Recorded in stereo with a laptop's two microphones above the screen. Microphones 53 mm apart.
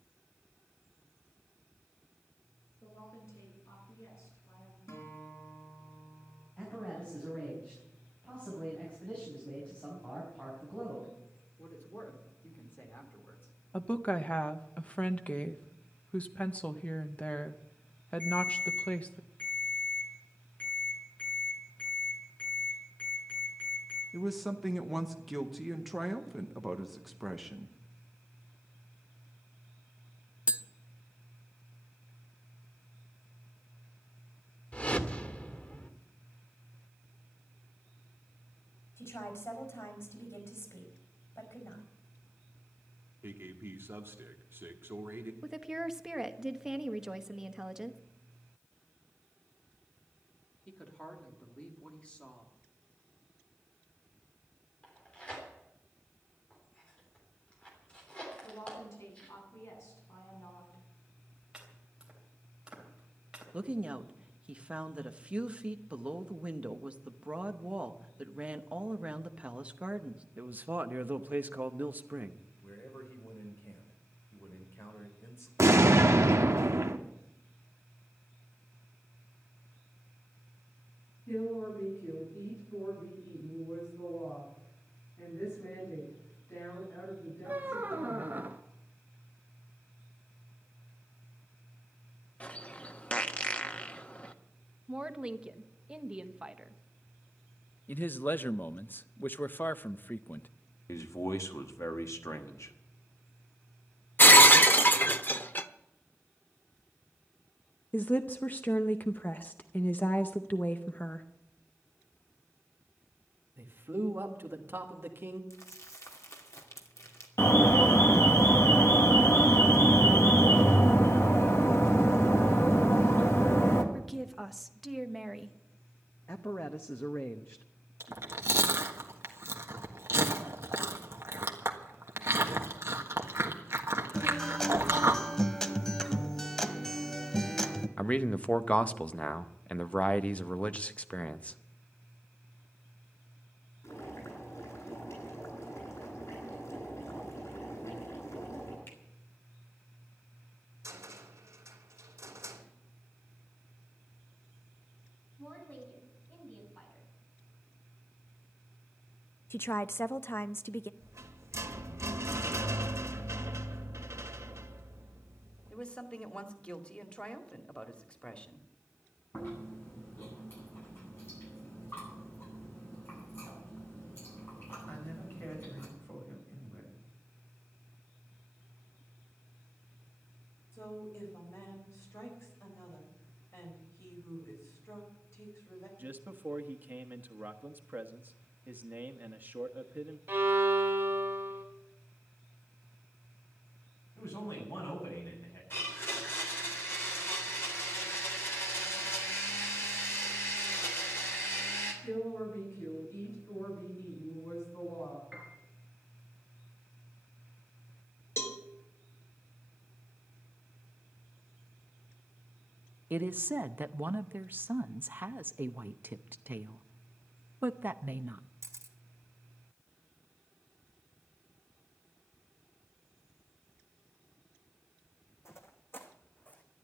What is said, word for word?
The welcome tape off the yes, apparatus is arranged. Possibly an expedition is made to some far part of the globe. What it's worth, you can say afterwards. A book I have, a friend gave, whose pencil here and there had notched the place that... There was something at once guilty and triumphant about his expression. He tried several times to begin to speak, but could not. Take a piece of stick, six or eight. With a purer spirit, did Fanny rejoice in the intelligence? He could hardly believe what he saw. The welcome tape acquiesced by a nod. Looking out, he found that a few feet below the window was the broad wall that ran all around the palace gardens. It was fought near a little place called Mill Spring. Wherever he would encamp, he would encounter instant. Kill or be killed, eat or be eaten was the law. And this mandate, down out of the depths of the Mort Lincoln, Indian fighter. In his leisure moments, which were far from frequent, his voice was very strange. His lips were sternly compressed, and his eyes looked away from her. They flew up to the top of the king. Forgive us, dear Mary. Apparatus is arranged. I'm reading the four Gospels now, and the varieties of religious experience. Mort Lincoln, Indian fighter. She tried several times to begin. There was something at once guilty and triumphant about his expression. I never cared to for him anyway. So if a man strikes another, and he who is struck takes revenge. Just before he came into Rockland's presence, his name and a short epitome. There was only one opening in the head. Kill or be killed, eat or be eaten was the law. It is said that one of their sons has a white-tipped tail, but that may not.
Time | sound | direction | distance
2.8 | a woman speaking | 90° left | 10 m
4.9 | a guitar | 75° left (ahead or behind) | 5 m
6.6 | a man speaking | 20° left (ahead or behind) | 5 m
11.6 | a man speaking | 45° left (ahead or behind) | 3.5 m
13.7 | a woman speaking | 30° left (ahead or behind) | 0.9 m
18.2 | a ringtone | 30° left (ahead or behind) | 7.5 m
24.1 | a woman speaking | centre (ahead or behind) | 0.8 m
30.5 | tapping | 30° right (ahead or behind) | 0.6 m
34.7 | a whoosh | 35° left (ahead or behind) | 1.9 m
39.0 | a woman speaking | 65° left (ahead or behind) | 5 m
43.2 | a man speaking | 50° right (ahead or behind) | 1.6 m
45.4 | a woman speaking | 10° right (ahead or behind) | 1.2 m
50.7 | a woman speaking | 20° left (ahead or behind) | 1.9 m
54.8 | tearing paper | 20° left (ahead or behind) | 3.5 m
58.4 | a woman speaking | 80° left | 9.5 m
61.5 | chopping | 15° right (ahead or behind) | 3.5 m
63.5 | a woman speaking | 25° right (ahead or behind) | 0.8 m
70.4 | a man speaking | 35° right (ahead or behind) | 0.7 m
72.6 | a man speaking | 55° left (ahead or behind) | 3.5 m
75.6 | an explosion | 70° right (ahead or behind) | 1.0 m
81.3 | a woman speaking | 60° left (ahead or behind) | 7.5 m
87.5 | a squeak | 40° right (ahead or behind) | 1.0 m
92.4 | a bird | 30° left (ahead or behind) | 1.1 m
94.9 | a woman speaking | 20° right (ahead or behind) | 1.1 m
97.9 | a man speaking | 40° left (ahead or behind) | 0.5 m
100.9 | a man speaking | 75° left (ahead or behind) | 1.4 m
104.2 | breaking glass | 40° left (ahead or behind) | 0.9 m
107.9 | a woman speaking | 35° left (ahead or behind) | 0.6 m
113.6 | a man speaking | 50° right (ahead or behind) | 1.9 m
115.5 | crumpling | 75° left (ahead or behind) | 2.5 m
117.4 | an alarm | 55° left (ahead or behind) | 1.7 m
123.9 | a woman speaking | centre (ahead or behind) | 0.9 m
126.3 | a man speaking | 50° left (ahead or behind) | 0.8 m
128.0 | chewing | 55° right (ahead or behind) | 1.5 m
134.1 | a guitar | 10° left (ahead or behind) | 0.9 m
138.0 | a man speaking | 25° left (ahead or behind) | 0.5 m
143.8 | boiling | 65° left (ahead or behind) | 9.5 m
148.9 | a finger snap | 45° left (ahead or behind) | 3 m
150.8 | a cupboard door | 75° right (ahead or behind) | 3 m
155.4 | a woman speaking | 35° left (ahead or behind) | 6 m
159.5 | a woman speaking | 50° left (ahead or behind) | 0.6 m
161.0 | a rattle | 80° right | 1.7 m
165.7 | a woman speaking | 25° left (ahead or behind) | 1.9 m
169.3 | chewing | 50° left (ahead or behind) | 9.5 m
174.9 | a man speaking | 45° left (ahead or behind) | 6 m
180.7 | a woman speaking | 60° left (ahead or behind) | 5 m
186.0 | a man speaking | 35° right (ahead or behind) | 1.3 m
190.3 | a violin | 45° right (ahead or behind) | 1.5 m
194.2 | a man speaking | 80° left | 7.5 m
195.7 | a blender | 50° left (ahead or behind) | 3.5 m
202.0 | a woman speaking | 75° left (ahead or behind) | 8 m
205.3 | a piano | 15° right (ahead or behind) | 3.5 m
208.4 | a cowbell | 55° left (ahead or behind) | 1.7 m
213.1 | a woman speaking | 40° right (ahead or behind) | 0.6 m
218.6 | a camera shutter | 75° right (ahead or behind) | 1.8 m
225.4 | footsteps | 60° left (ahead or behind) | 2 m